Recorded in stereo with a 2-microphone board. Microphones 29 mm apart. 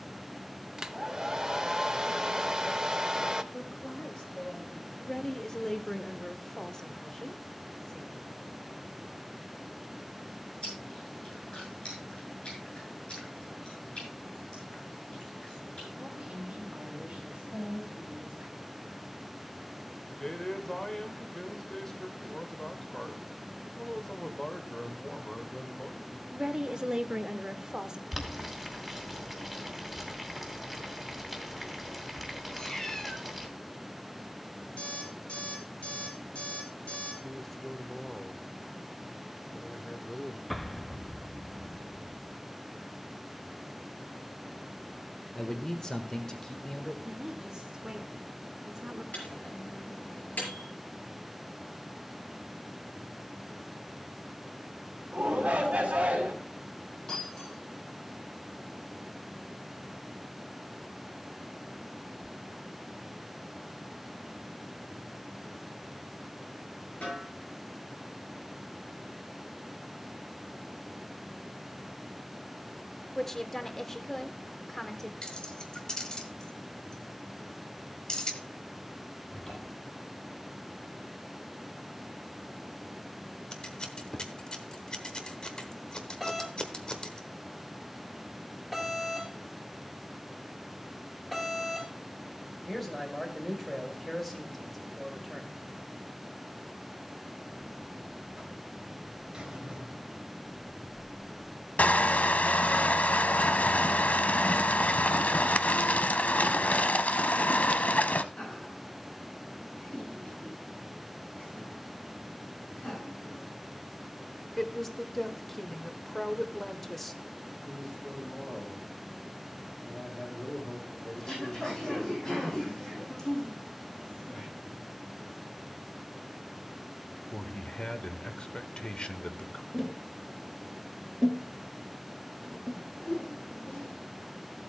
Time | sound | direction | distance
0.8 | a hair dryer | 25° right (ahead or behind) | 0.6 m
3.5 | a woman speaking | 40° left (ahead or behind) | 1.4 m
5.0 | a woman speaking | 20° left (ahead or behind) | 0.9 m
10.6 | chewing | 45° left (ahead or behind) | 7.5 m
16.0 | a woman speaking | 55° right (ahead or behind) | 2.5 m
20.2 | a man speaking | 20° left (ahead or behind) | 1.1 m
26.3 | a woman speaking | 25° right (ahead or behind) | 0.8 m
28.1 | boiling | centre (ahead or behind) | 2.5 m
32.5 | a cat meowing | 25° left (ahead or behind) | 1.5 m
34.8 | an alarm clock | 55° left (ahead or behind) | 4.5 m
37.2 | a man speaking | 10° left (ahead or behind) | 0.7 m
40.5 | an explosion | 5° left (ahead or behind) | 0.6 m
45.4 | a man speaking | 25° left (ahead or behind) | 1.4 m
47.0 | a woman speaking | 20° right (ahead or behind) | 0.9 m
49.1 | a microwave | 75° left (ahead or behind) | 5.5 m
55.1 | a shout | 65° right (ahead or behind) | 3 m
57.1 | breaking glass | 35° left (ahead or behind) | 8 m
62.2 | whispering | 10° right (ahead or behind) | 1.4 m
67.0 | a snare drum | 65° left (ahead or behind) | 6.5 m
73.2 | a woman speaking | 15° left (ahead or behind) | 0.7 m
75.2 | keys jangling | 30° left (ahead or behind) | 1.4 m
79.3 | a cupboard door | 20° left (ahead or behind) | 8 m
83.5 | scissors | 35° left (ahead or behind) | 1.1 m
86.2 | a doorbell | 5° right (ahead or behind) | 2.5 m
92.7 | a man speaking | 5° left (ahead or behind) | 2 m
97.4 | a buzzer | 25° right (ahead or behind) | 4 m
101.8 | crushing | 75° left (ahead or behind) | 0.6 m
108.3 | laughter | 50° left (ahead or behind) | 6 m
114.6 | a woman speaking | 10° left (ahead or behind) | 1.0 m
117.7 | a man speaking | 25° left (ahead or behind) | 7 m
121.1 | throat clearing | 30° left (ahead or behind) | 9 m
127.3 | a man speaking | 40° left (ahead or behind) | 0.9 m
129.7 | tapping | 5° right (ahead or behind) | 1.7 m
133.0 | a whoosh | 65° left (ahead or behind) | 5 m